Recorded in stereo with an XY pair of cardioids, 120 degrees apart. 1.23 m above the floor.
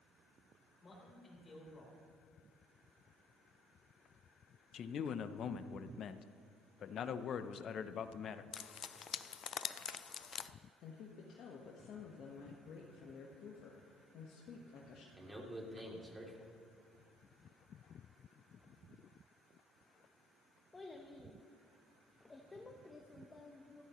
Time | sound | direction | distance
0.8 | a man speaking | 30° left | 4 m
4.7 | a man speaking | 50° left | 0.7 m
8.5 | frying | 45° left | 0.5 m
10.8 | a woman speaking | 65° left | 1.3 m
15.2 | a man speaking | 20° right | 3 m
20.7 | a child speaking | 20° left | 1.0 m